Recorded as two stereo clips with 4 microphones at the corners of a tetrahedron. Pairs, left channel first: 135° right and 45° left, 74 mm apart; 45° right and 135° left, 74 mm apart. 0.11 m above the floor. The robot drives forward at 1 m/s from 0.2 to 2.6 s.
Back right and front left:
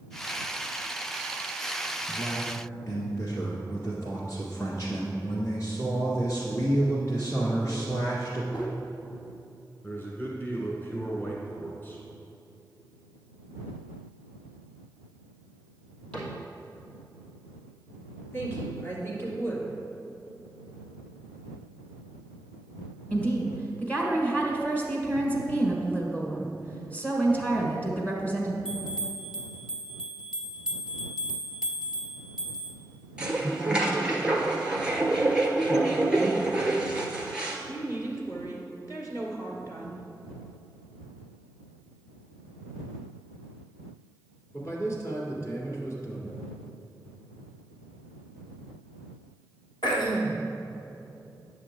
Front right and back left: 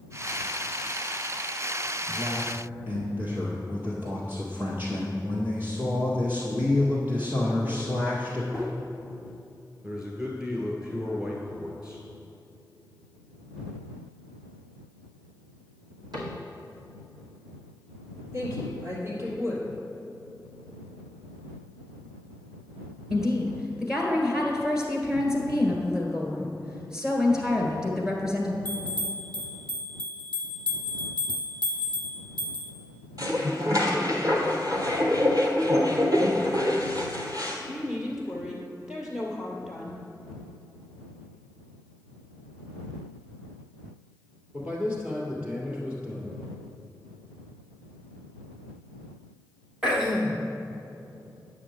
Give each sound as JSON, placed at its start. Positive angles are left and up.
{"t": 2.1, "sound": "a man speaking", "azimuth_deg": -160, "distance_m": 1.3}
{"t": 8.5, "sound": "a whoosh", "azimuth_deg": -150, "distance_m": 2.5}
{"t": 9.8, "sound": "a man speaking", "azimuth_deg": -155, "distance_m": 1.4}
{"t": 16.1, "sound": "a cupboard door", "azimuth_deg": 155, "distance_m": 2.5}
{"t": 18.3, "sound": "a woman speaking", "azimuth_deg": 175, "distance_m": 2.5}
{"t": 23.1, "sound": "a woman speaking", "azimuth_deg": -160, "distance_m": 1.5}
{"t": 28.6, "sound": "a bell", "azimuth_deg": 125, "distance_m": 1.2}
{"t": 33.2, "sound": "dishes clattering", "azimuth_deg": 120, "distance_m": 1.4}
{"t": 37.7, "sound": "a woman speaking", "azimuth_deg": -140, "distance_m": 2.0}
{"t": 44.5, "sound": "a man speaking", "azimuth_deg": -155, "distance_m": 2.5}
{"t": 49.8, "sound": "throat clearing", "azimuth_deg": -145, "distance_m": 1.7}